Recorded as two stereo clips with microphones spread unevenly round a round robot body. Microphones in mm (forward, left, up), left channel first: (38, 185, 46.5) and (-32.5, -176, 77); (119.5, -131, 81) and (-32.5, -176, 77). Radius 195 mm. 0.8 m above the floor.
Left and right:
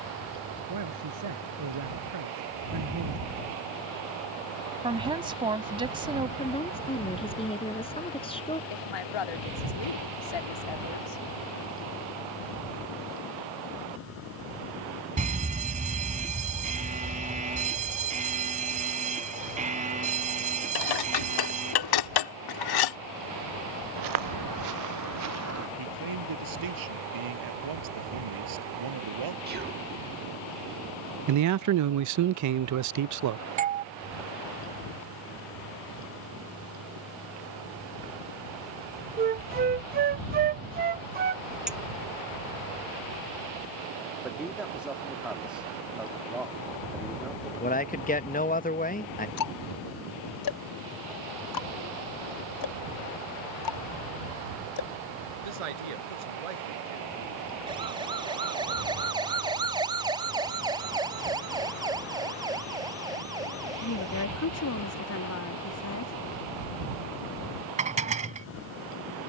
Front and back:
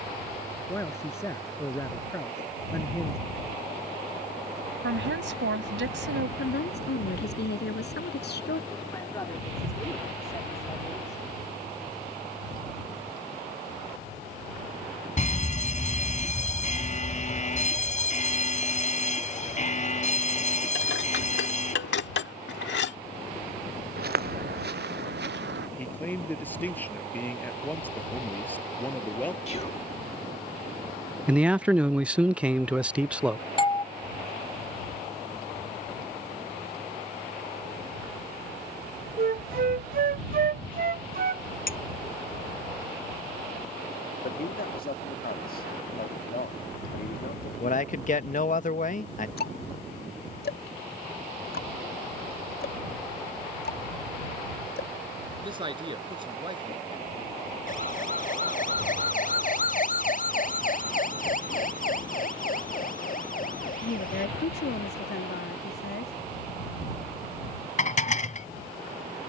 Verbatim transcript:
while she sat, or rather crouched, unhinged. From henceforth, Dixon O. convinced me that his behavior was somewhat extraordinary. My brother thinks his behavior, said Miss Edwards. He claimed the distinction of being at once the homeliest, one of the wealthiest. In the afternoon, we soon came to a steep slope. What I could get no other way, I... This idea puts him right here. You have a very punctual, Mister Dunbar, he says.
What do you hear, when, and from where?
0.7 s a man speaking: 60° right
4.8 s a woman speaking: straight behind
6.4 s a woman speaking: straight ahead
8.7 s a woman speaking: 95° left
15.2 s a fire alarm: 30° right
20.8 s dishes clattering: 45° left
24.0 s footsteps: 140° right; by 25.7 s 155° right
25.8 s a man speaking: 65° right
29.5 s whispering: 35° right
31.3 s a man speaking: 85° right
33.6 s a doorbell: 35° right
39.2 s a flute: 170° right
41.7 s a clink: 15° right
44.2 s a man speaking: 10° right
47.6 s a man speaking: 20° left
49.4 s ticking: 45° left
55.4 s a man speaking: 100° right
57.7 s a siren: 20° right
63.8 s a woman speaking: 30° left
67.8 s dishes clattering: 30° right